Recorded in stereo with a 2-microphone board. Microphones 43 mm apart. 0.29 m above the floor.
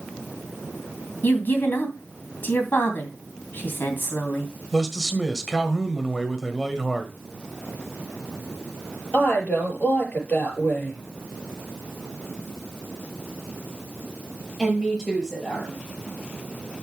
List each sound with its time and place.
1.2 s a woman speaking: 50° left (ahead or behind), 2.5 m
4.7 s a man speaking: 10° left (ahead or behind), 1.4 m
9.1 s a woman speaking: 40° left (ahead or behind), 5.5 m
14.6 s a woman speaking: 5° right (ahead or behind), 5.5 m